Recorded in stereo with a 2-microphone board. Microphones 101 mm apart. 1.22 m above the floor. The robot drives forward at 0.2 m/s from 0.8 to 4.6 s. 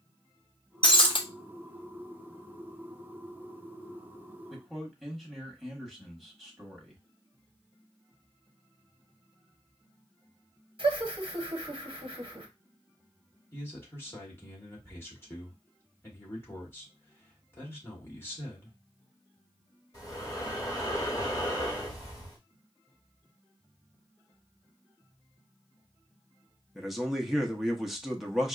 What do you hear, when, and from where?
0.8 s breaking glass: 50° left (ahead or behind), 0.6 m; by 1.2 s 55° left (ahead or behind), 0.6 m
4.5 s a man speaking: centre (ahead or behind), 1.5 m
10.8 s laughter: 55° right (ahead or behind), 1.1 m
13.5 s a man speaking: 20° left (ahead or behind), 1.7 m
19.9 s breathing: 40° left (ahead or behind), 2 m
26.8 s a man speaking: 5° right (ahead or behind), 0.7 m